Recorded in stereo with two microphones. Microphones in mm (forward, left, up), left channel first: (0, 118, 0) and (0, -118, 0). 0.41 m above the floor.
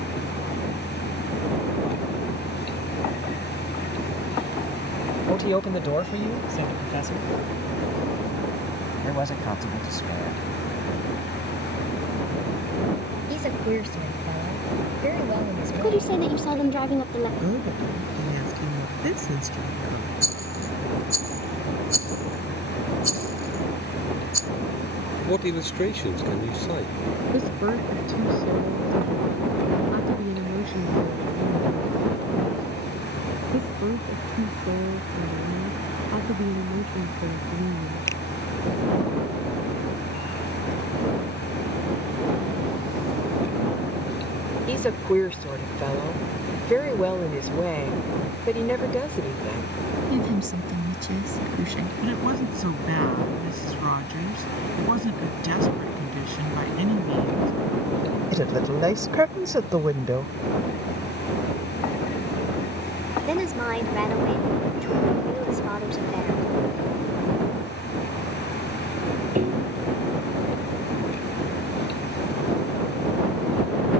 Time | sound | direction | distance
5.3 | a man speaking | 15° left (ahead or behind) | ?
9.0 | a man speaking | 15° left (ahead or behind) | ?
13.3 | a woman speaking | 40° right (ahead or behind) | ?
15.8 | a woman speaking | 20° left (ahead or behind) | ?
17.4 | a woman speaking | 65° right (ahead or behind) | ?
20.2 | a rattle | 65° right (ahead or behind) | ?
25.3 | a man speaking | 40° left (ahead or behind) | ?
27.3 | a woman speaking | 60° right (ahead or behind) | ?
33.5 | a woman speaking | 80° right | ?
38.1 | a finger snap | 10° left (ahead or behind) | ?
44.7 | a woman speaking | 5° left (ahead or behind) | ?
50.1 | a woman speaking | 50° right (ahead or behind) | ?
52.0 | a woman speaking | 65° right (ahead or behind) | ?
58.3 | a woman speaking | 15° right (ahead or behind) | ?
63.3 | a woman speaking | 5° right (ahead or behind) | ?
69.3 | a piano | 35° right (ahead or behind) | ?